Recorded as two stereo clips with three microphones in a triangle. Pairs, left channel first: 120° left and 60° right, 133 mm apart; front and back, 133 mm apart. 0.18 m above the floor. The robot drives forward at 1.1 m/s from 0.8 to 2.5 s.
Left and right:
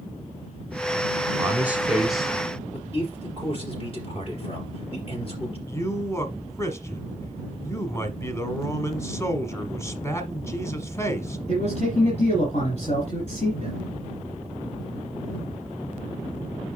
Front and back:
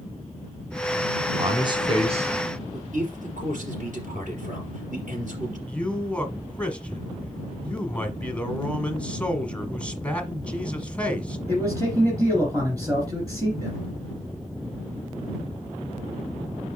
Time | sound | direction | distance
1.4 | a man speaking | 120° right | 1.5 m
2.7 | a man speaking | 165° left | 3.5 m
5.7 | a man speaking | 75° left | 1.1 m
11.5 | a man speaking | 120° left | 2 m